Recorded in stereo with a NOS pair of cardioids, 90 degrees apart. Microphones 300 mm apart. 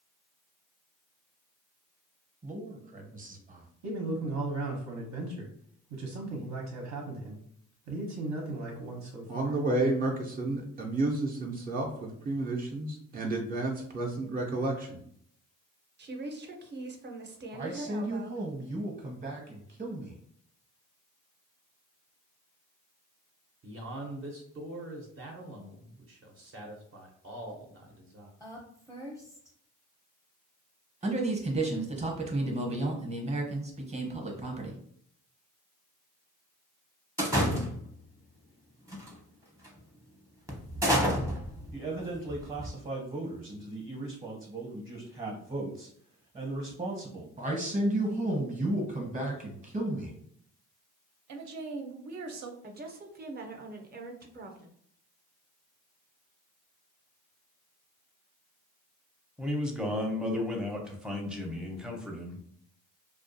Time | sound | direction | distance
2.4 | a man speaking | 25° right | 0.8 m
3.8 | a man speaking | 70° right | 0.8 m
9.3 | a man speaking | 30° right | 0.5 m
16.0 | a woman speaking | 35° right | 0.7 m
17.5 | a man speaking | 25° right | 0.9 m
23.6 | a man speaking | 45° right | 0.6 m
28.4 | a woman speaking | 10° right | 0.6 m
31.0 | a man speaking | 20° right | 0.8 m
37.2 | a door slam | 10° right | 0.7 m
41.7 | a man speaking | 25° right | 0.8 m
47.4 | a man speaking | 25° right | 0.9 m
51.3 | a woman speaking | 65° right | 0.7 m
52.6 | a woman speaking | 30° right | 0.6 m
59.4 | a man speaking | 5° right | 0.6 m